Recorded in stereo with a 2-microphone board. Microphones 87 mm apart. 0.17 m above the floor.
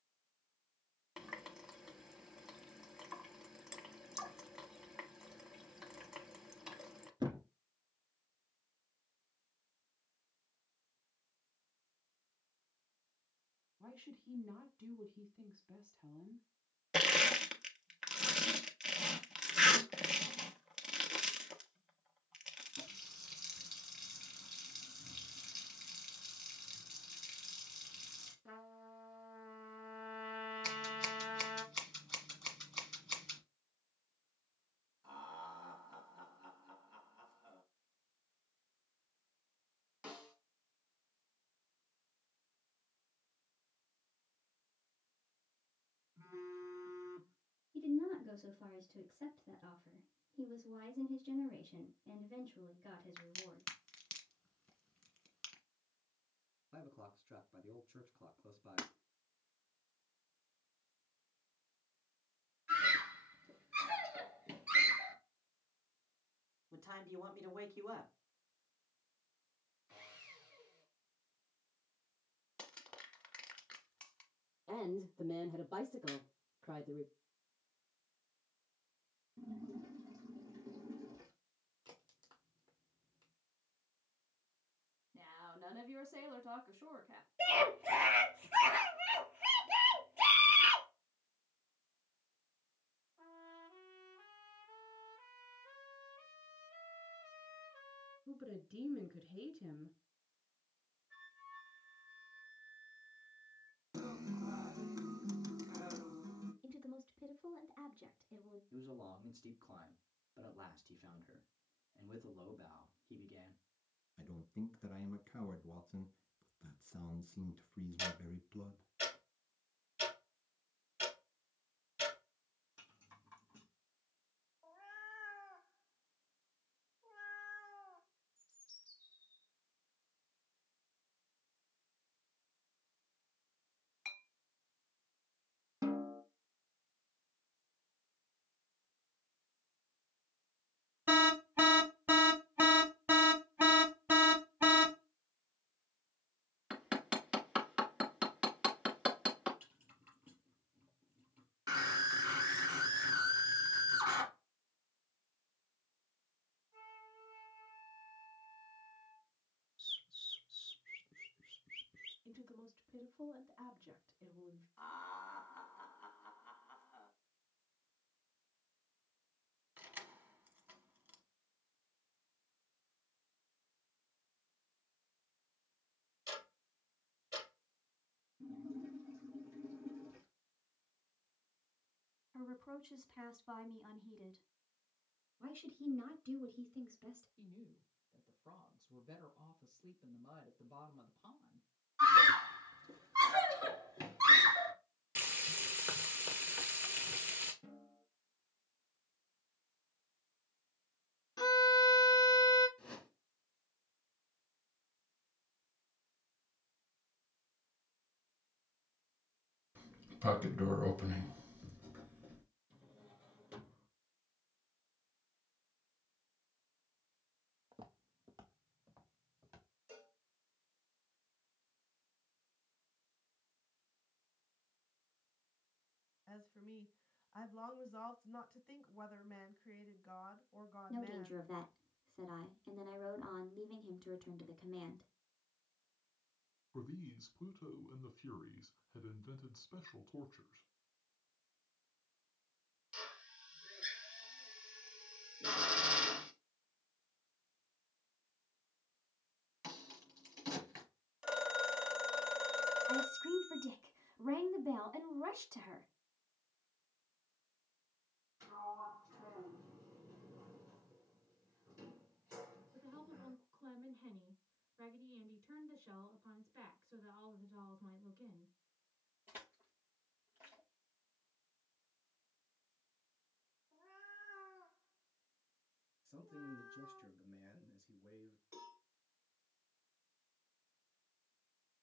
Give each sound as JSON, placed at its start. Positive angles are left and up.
{"t": 1.2, "sound": "a running tap", "side_deg": -5, "distance_m": 0.7}
{"t": 7.2, "sound": "a thud", "side_deg": -55, "distance_m": 1.4}
{"t": 13.8, "sound": "a woman speaking", "side_deg": -15, "distance_m": 1.1}
{"t": 16.9, "sound": "crushing", "side_deg": -5, "distance_m": 0.7}
{"t": 22.8, "sound": "a running tap", "side_deg": -5, "distance_m": 1.4}
{"t": 28.4, "sound": "a trumpet", "side_deg": -20, "distance_m": 3.0}
{"t": 30.6, "sound": "scissors", "side_deg": 0, "distance_m": 1.5}
{"t": 35.0, "sound": "laughter", "side_deg": -45, "distance_m": 3.0}
{"t": 40.0, "sound": "a snare drum", "side_deg": -15, "distance_m": 2.0}
{"t": 46.2, "sound": "a phone buzzing", "side_deg": -35, "distance_m": 0.7}
{"t": 47.7, "sound": "a woman speaking", "side_deg": -40, "distance_m": 4.0}
{"t": 53.2, "sound": "a crack", "side_deg": 10, "distance_m": 1.4}
{"t": 56.7, "sound": "a man speaking", "side_deg": -25, "distance_m": 3.0}
{"t": 58.8, "sound": "breaking glass", "side_deg": 20, "distance_m": 1.2}
{"t": 62.7, "sound": "a scream", "side_deg": -20, "distance_m": 3.5}
{"t": 66.7, "sound": "a man speaking", "side_deg": -35, "distance_m": 1.8}
{"t": 69.9, "sound": "sawing", "side_deg": -25, "distance_m": 3.0}
{"t": 72.6, "sound": "crushing", "side_deg": 15, "distance_m": 1.0}
{"t": 74.7, "sound": "a woman speaking", "side_deg": -20, "distance_m": 4.0}
{"t": 76.1, "sound": "laughter", "side_deg": 15, "distance_m": 1.7}
{"t": 79.4, "sound": "a splash", "side_deg": -40, "distance_m": 1.3}
{"t": 81.8, "sound": "a crack", "side_deg": -60, "distance_m": 1.7}
{"t": 85.1, "sound": "a woman speaking", "side_deg": -30, "distance_m": 1.2}
{"t": 87.4, "sound": "a scream", "side_deg": -25, "distance_m": 4.0}
{"t": 93.2, "sound": "a trumpet", "side_deg": -40, "distance_m": 3.5}
{"t": 98.3, "sound": "a woman speaking", "side_deg": -15, "distance_m": 2.5}
{"t": 101.1, "sound": "a flute", "side_deg": -15, "distance_m": 2.5}
{"t": 103.9, "sound": "a guitar", "side_deg": -40, "distance_m": 0.7}
{"t": 106.6, "sound": "a woman speaking", "side_deg": -20, "distance_m": 1.3}
{"t": 108.7, "sound": "a man speaking", "side_deg": -45, "distance_m": 1.6}
{"t": 114.2, "sound": "a man speaking", "side_deg": 5, "distance_m": 1.5}
{"t": 118.0, "sound": "ticking", "side_deg": -25, "distance_m": 2.0}
{"t": 122.8, "sound": "a rattle", "side_deg": -25, "distance_m": 3.5}
{"t": 124.6, "sound": "a cat meowing", "side_deg": -5, "distance_m": 1.0}
{"t": 128.4, "sound": "a bird", "side_deg": -45, "distance_m": 3.0}
{"t": 134.1, "sound": "a clink", "side_deg": 5, "distance_m": 0.8}
{"t": 135.8, "sound": "a snare drum", "side_deg": -40, "distance_m": 1.0}
{"t": 141.1, "sound": "an alarm", "side_deg": -20, "distance_m": 0.9}
{"t": 146.7, "sound": "hammering", "side_deg": -15, "distance_m": 1.1}
{"t": 149.6, "sound": "a rattle", "side_deg": -20, "distance_m": 3.5}
{"t": 151.7, "sound": "a scream", "side_deg": -45, "distance_m": 2.0}
{"t": 156.7, "sound": "a flute", "side_deg": -40, "distance_m": 1.4}
{"t": 159.8, "sound": "a bird", "side_deg": 10, "distance_m": 0.6}
{"t": 162.2, "sound": "a woman speaking", "side_deg": -25, "distance_m": 1.4}
{"t": 164.8, "sound": "laughter", "side_deg": 20, "distance_m": 1.1}
{"t": 169.8, "sound": "keys jangling", "side_deg": -20, "distance_m": 0.8}
{"t": 176.3, "sound": "ticking", "side_deg": -40, "distance_m": 3.5}
{"t": 178.4, "sound": "a splash", "side_deg": -30, "distance_m": 2.5}
{"t": 182.3, "sound": "a woman speaking", "side_deg": -10, "distance_m": 1.2}
{"t": 185.4, "sound": "a woman speaking", "side_deg": -25, "distance_m": 2.0}
{"t": 187.4, "sound": "a woman speaking", "side_deg": -45, "distance_m": 3.5}
{"t": 192.0, "sound": "a scream", "side_deg": -40, "distance_m": 1.9}
{"t": 195.2, "sound": "frying", "side_deg": -20, "distance_m": 0.9}
{"t": 197.6, "sound": "a snare drum", "side_deg": -45, "distance_m": 3.5}
{"t": 201.4, "sound": "a violin", "side_deg": 50, "distance_m": 0.5}
{"t": 202.8, "sound": "a whoosh", "side_deg": 10, "distance_m": 1.4}
{"t": 209.8, "sound": "a sliding door", "side_deg": -20, "distance_m": 1.2}
{"t": 212.7, "sound": "a drawer", "side_deg": -20, "distance_m": 2.5}
{"t": 217.7, "sound": "footsteps", "side_deg": -85, "distance_m": 0.7}
{"t": 219.9, "sound": "a cowbell", "side_deg": -20, "distance_m": 1.7}
{"t": 226.3, "sound": "a woman speaking", "side_deg": 15, "distance_m": 1.0}
{"t": 230.9, "sound": "a woman speaking", "side_deg": -5, "distance_m": 1.7}
{"t": 236.7, "sound": "a man speaking", "side_deg": 35, "distance_m": 1.3}
{"t": 242.9, "sound": "a drill", "side_deg": -10, "distance_m": 0.9}
{"t": 249.6, "sound": "a crack", "side_deg": -40, "distance_m": 3.5}
{"t": 251.2, "sound": "a phone ringing", "side_deg": -10, "distance_m": 0.6}
{"t": 252.9, "sound": "a woman speaking", "side_deg": -30, "distance_m": 1.2}
{"t": 258.4, "sound": "a sliding door", "side_deg": -35, "distance_m": 2.5}
{"t": 262.7, "sound": "a woman speaking", "side_deg": -35, "distance_m": 2.5}
{"t": 269.3, "sound": "crushing", "side_deg": -25, "distance_m": 4.5}
{"t": 273.7, "sound": "a cat meowing", "side_deg": -30, "distance_m": 4.0}
{"t": 276.1, "sound": "a man speaking", "side_deg": -30, "distance_m": 3.0}
{"t": 278.5, "sound": "a cowbell", "side_deg": -30, "distance_m": 1.7}